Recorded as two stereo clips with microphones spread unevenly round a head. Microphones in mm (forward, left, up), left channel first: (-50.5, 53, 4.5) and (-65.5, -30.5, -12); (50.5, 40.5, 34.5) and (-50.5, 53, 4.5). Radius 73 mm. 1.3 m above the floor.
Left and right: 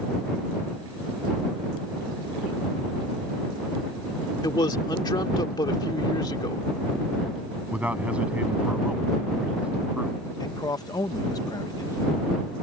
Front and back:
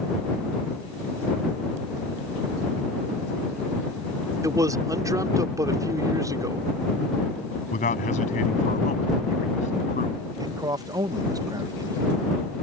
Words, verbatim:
It was undreamt of but a few years ago. Without hesitating for a moment. And Croft only was proud to do that.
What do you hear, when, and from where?
4.4 s a man speaking: 115° left
7.7 s a man speaking: 15° right
10.4 s a man speaking: 125° left